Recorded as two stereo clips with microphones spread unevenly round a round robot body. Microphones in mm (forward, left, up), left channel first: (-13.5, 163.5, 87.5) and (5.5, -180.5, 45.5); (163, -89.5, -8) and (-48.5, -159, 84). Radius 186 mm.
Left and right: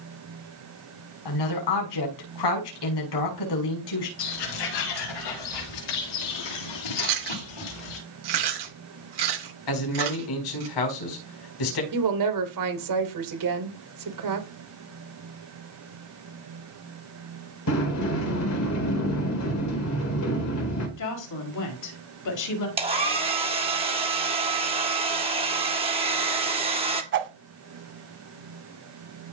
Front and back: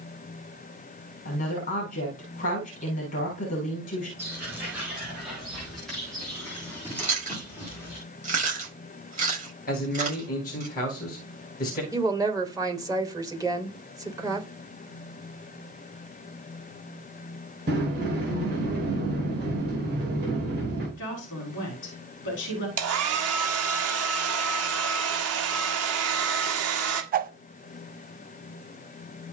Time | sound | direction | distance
1.2 | a woman speaking | 75° left | 6.5 m
4.2 | footsteps | 120° left | 4.5 m
7.0 | chewing | 105° right | 7.5 m
9.7 | a man speaking | 75° left | 4 m
11.9 | a woman speaking | 75° right | 3 m
17.7 | a sliding door | 135° left | 4 m
21.0 | a woman speaking | 55° left | 5 m
22.8 | a hair dryer | 150° right | 1.7 m
27.1 | a whoosh | 145° right | 0.6 m